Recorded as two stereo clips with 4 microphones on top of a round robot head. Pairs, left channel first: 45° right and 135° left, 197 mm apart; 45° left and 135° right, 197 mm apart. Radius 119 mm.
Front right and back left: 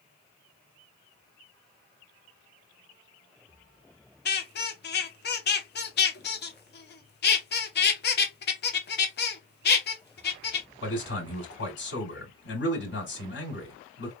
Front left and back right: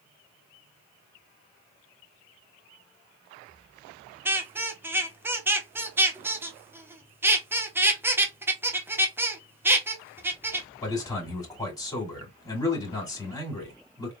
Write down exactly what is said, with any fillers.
By this time he was quite sober, and really did not seem angry, but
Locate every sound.
4.2 s a squeak: 60° right, 1.0 m
10.8 s a man speaking: 30° right, 2.5 m